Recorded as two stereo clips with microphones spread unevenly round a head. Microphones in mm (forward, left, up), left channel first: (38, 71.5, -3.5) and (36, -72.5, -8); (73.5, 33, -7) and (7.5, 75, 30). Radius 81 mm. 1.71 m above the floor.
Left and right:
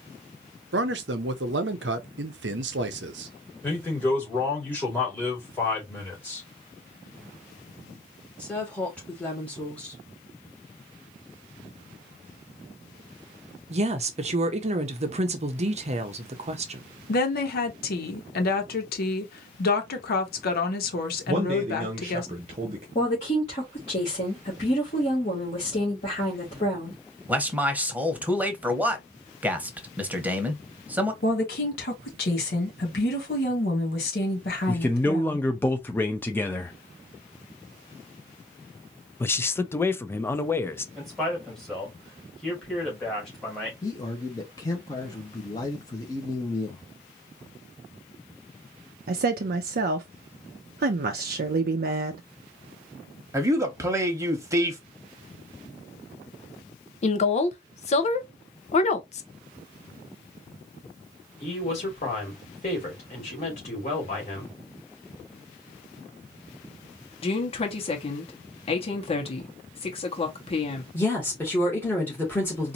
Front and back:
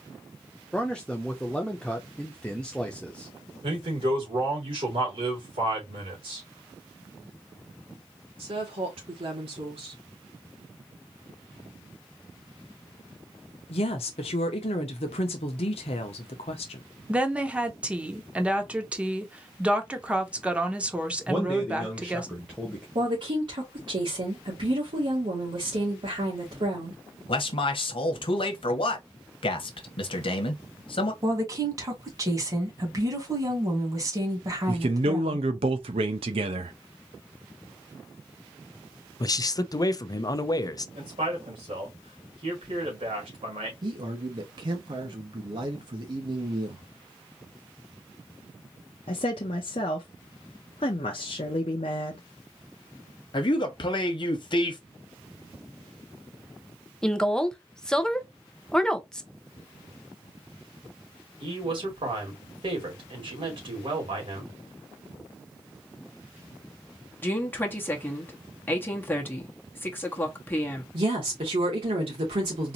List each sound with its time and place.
0.7 s a man speaking: 110° right, 0.6 m
3.6 s a man speaking: 170° left, 2 m
8.4 s a woman speaking: 175° left, 1.7 m
13.7 s a woman speaking: 65° right, 0.8 m
17.1 s a woman speaking: 75° left, 1.1 m
21.3 s a man speaking: 140° right, 1.0 m
22.9 s a woman speaking: 145° left, 1.9 m
27.3 s a man speaking: 10° right, 1.2 m
31.2 s a woman speaking: 115° left, 1.7 m
34.7 s a man speaking: 170° left, 0.6 m
39.2 s a man speaking: 15° left, 0.6 m
41.0 s a man speaking: straight behind, 2 m
43.8 s a man speaking: 160° left, 1.1 m
49.1 s a woman speaking: 70° right, 0.5 m
53.3 s a man speaking: 20° right, 1.1 m
57.0 s a woman speaking: 70° left, 0.8 m
61.4 s a woman speaking: 140° left, 2.5 m
67.2 s a woman speaking: 45° left, 1.1 m
70.9 s a woman speaking: 170° left, 2.0 m